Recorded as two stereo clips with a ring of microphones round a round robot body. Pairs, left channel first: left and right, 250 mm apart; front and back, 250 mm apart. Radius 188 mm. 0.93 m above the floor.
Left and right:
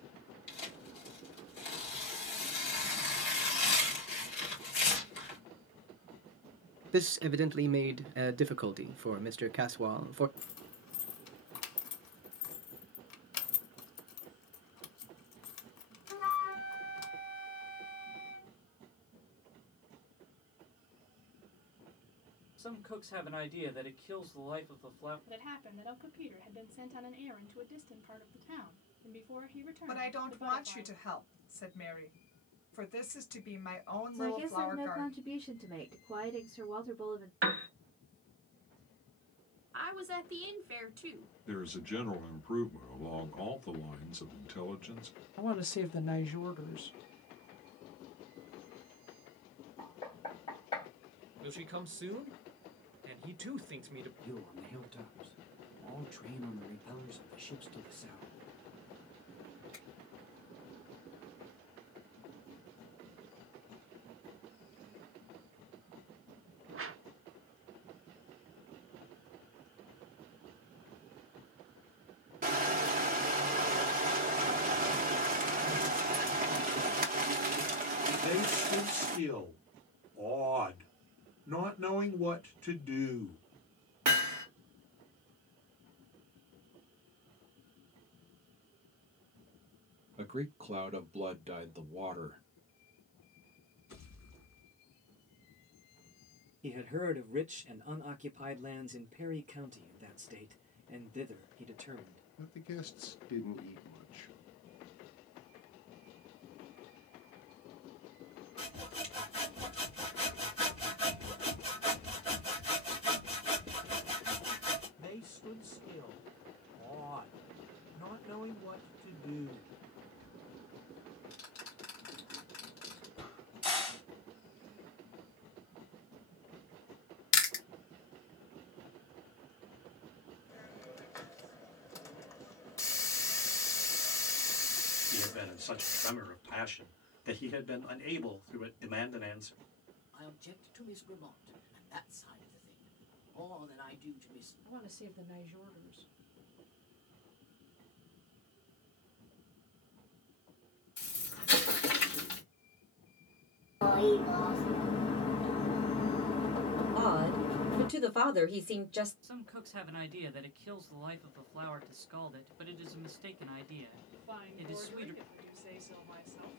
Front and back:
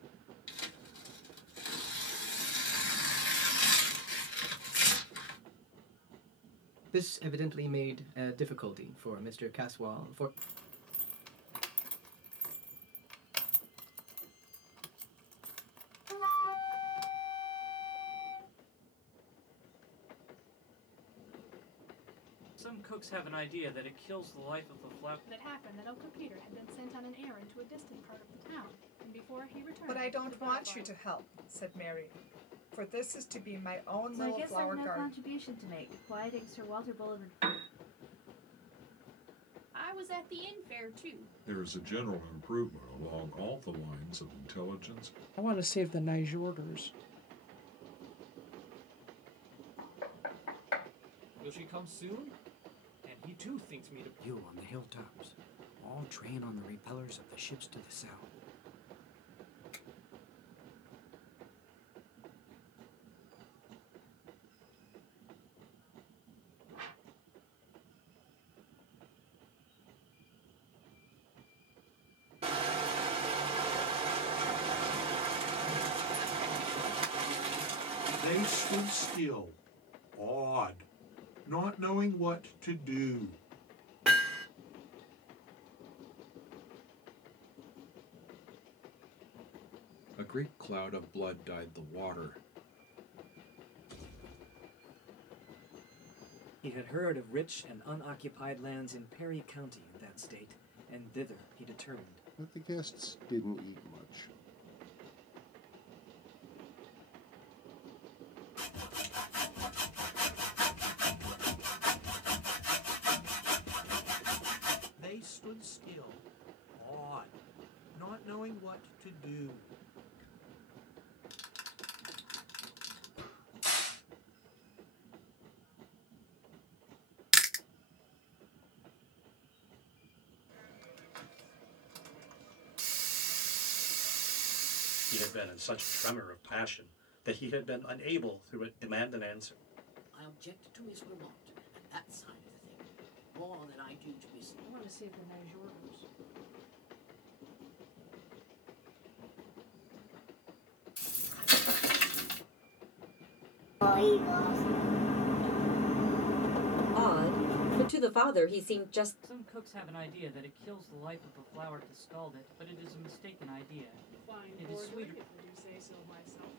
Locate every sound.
0.5 s tearing paper: 35° left, 2.5 m
6.9 s a man speaking: 135° right, 0.5 m
10.4 s keys jangling: 85° left, 0.8 m
16.1 s a flute: 75° left, 0.7 m
22.6 s a man speaking: 10° left, 1.3 m
25.3 s a woman speaking: 25° right, 1.2 m
29.9 s a woman speaking: 55° left, 1.2 m
34.1 s a woman speaking: straight ahead, 1.0 m
37.4 s a piano: 115° right, 1.1 m
39.7 s a woman speaking: 105° right, 1.5 m
41.5 s a man speaking: 45° left, 1.9 m
45.4 s a woman speaking: 55° left, 0.6 m
49.8 s knocking: 15° left, 1.4 m
51.4 s a man speaking: 120° right, 0.9 m
54.2 s a man speaking: straight ahead, 0.5 m
59.7 s a finger snap: 15° left, 1.6 m
66.7 s a whoosh: 135° right, 0.5 m
72.4 s crushing: 120° right, 0.5 m
78.2 s a man speaking: 20° right, 1.4 m
84.0 s hammering: 90° right, 1.0 m
90.2 s a man speaking: 35° right, 0.6 m
93.9 s a pop: 30° left, 2.5 m
96.6 s a man speaking: 25° right, 0.9 m
102.4 s a man speaking: 75° left, 0.6 m
108.6 s sawing: 15° right, 1.5 m
115.0 s a man speaking: 10° left, 0.7 m
120.1 s ticking: 40° left, 1.0 m
123.2 s a crack: 5° right, 2.5 m
127.3 s chewing: 90° left, 0.7 m
130.5 s a hiss: 170° left, 0.7 m
135.1 s a man speaking: 35° left, 1.5 m
140.1 s a man speaking: 30° left, 1.6 m
144.7 s a woman speaking: 40° right, 1.1 m
151.0 s an explosion: 35° left, 1.8 m
153.8 s a toilet flushing: 45° left, 0.5 m
156.9 s a woman speaking: straight ahead, 2 m
159.2 s a man speaking: 85° right, 0.7 m
164.1 s a woman speaking: 65° right, 1.2 m